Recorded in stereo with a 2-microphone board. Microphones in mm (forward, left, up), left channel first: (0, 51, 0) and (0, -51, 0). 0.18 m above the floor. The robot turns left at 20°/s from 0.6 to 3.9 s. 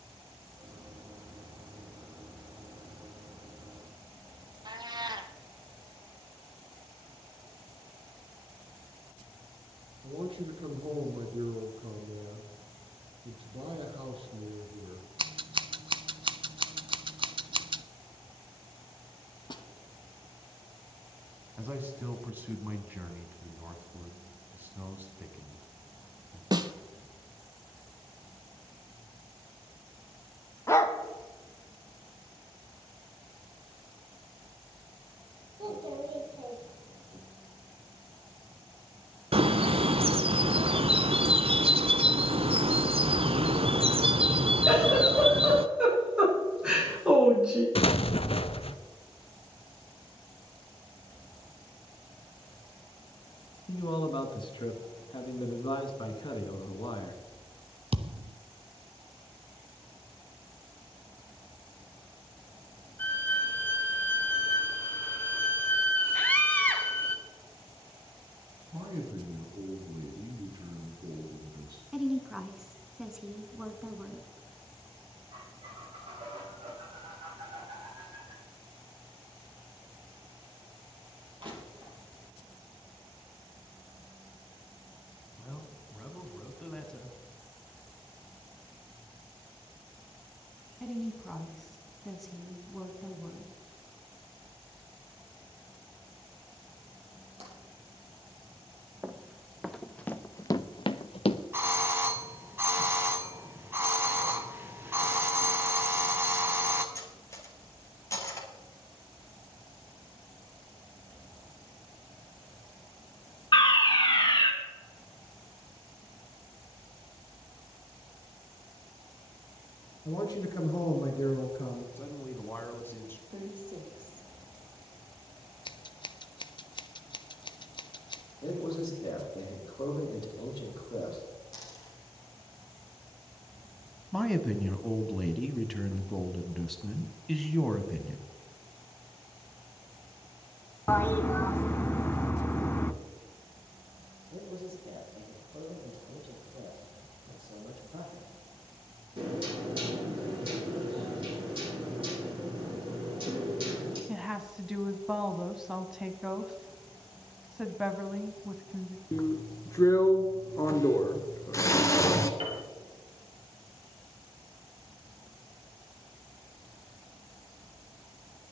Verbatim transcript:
À. I want you to come home, my dear old comrade, and to buy a house near here. As I still pursued my journey to the northward, the snows thickened. Oh, gee. He knew all about this trip, having been advised by Cuddy over the wire. Private old lady returned golden biscuit. At any price, says he, word by word. Well, Rebels wrote the letter. At any price, says he, word by word. I want you to come home, my dear old comrade. Suddenly the wireless is thirty-six. It was as if they had cloven into ancient cliffs. My opinion, old lady, returned the golden dustman, is your opinion. It was as if they had cloven into ancient cliffs, like so much butter. It has to do with Baldos, I'll take oath, said Beverly with conviction. Drill on door.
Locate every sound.
4.7 s a cat meowing: 45° right (ahead or behind), 1.1 m
10.0 s a man speaking: 60° right (ahead or behind), 2.5 m
15.2 s scissors: 55° right (ahead or behind), 0.6 m
19.5 s a snare drum: 45° left (ahead or behind), 1.3 m
21.6 s a man speaking: 20° right (ahead or behind), 1.8 m
26.5 s a snare drum: 40° right (ahead or behind), 1.0 m
30.7 s a dog barking: 25° left (ahead or behind), 1.5 m
35.6 s a child speaking: 50° right (ahead or behind), 4.5 m
39.3 s a bird: 70° right (ahead or behind), 0.6 m
44.7 s a giggle: 10° right (ahead or behind), 5.5 m
47.8 s an explosion: 70° left (ahead or behind), 0.6 m
53.7 s a man speaking: 50° left (ahead or behind), 2 m
57.9 s a thud: 65° right (ahead or behind), 0.7 m
63.0 s a violin: 20° left (ahead or behind), 2.5 m
66.2 s a scream: 15° left (ahead or behind), 1.2 m
68.7 s a man speaking: 45° right (ahead or behind), 3 m
71.9 s a woman speaking: 5° right (ahead or behind), 1.7 m
75.3 s a squeak: 65° right (ahead or behind), 5 m
81.4 s crushing: 55° right (ahead or behind), 5.5 m
85.4 s a man speaking: 5° left (ahead or behind), 1.8 m
90.8 s a woman speaking: centre (ahead or behind), 1.8 m
97.4 s tapping: 75° right (ahead or behind), 4 m
99.0 s running footsteps: 15° right (ahead or behind), 1.4 m; by 101.4 s 75° left (ahead or behind), 1.1 m
101.5 s a doorbell: 25° right (ahead or behind), 1.6 m
107.0 s cutlery clinking: 30° left (ahead or behind), 3 m
113.5 s a fire alarm: 50° left (ahead or behind), 3 m
120.0 s a man speaking: 35° left (ahead or behind), 3.5 m
122.0 s a man speaking: 20° left (ahead or behind), 1.4 m
123.3 s a woman speaking: 50° right (ahead or behind), 4 m
125.7 s scissors: 50° left (ahead or behind), 0.7 m
128.4 s a man speaking: 40° left (ahead or behind), 7 m
131.5 s a dropped coin: 35° left (ahead or behind), 3.5 m
134.1 s a man speaking: centre (ahead or behind), 1.0 m
140.9 s a toilet flushing: 20° left (ahead or behind), 0.7 m
144.3 s a man speaking: 65° right (ahead or behind), 5 m
149.2 s knocking: 55° right (ahead or behind), 7.5 m
154.1 s a woman speaking: 5° right (ahead or behind), 1.0 m
159.1 s a drill: 30° left (ahead or behind), 1.3 m
162.4 s a piano: 60° right (ahead or behind), 2.5 m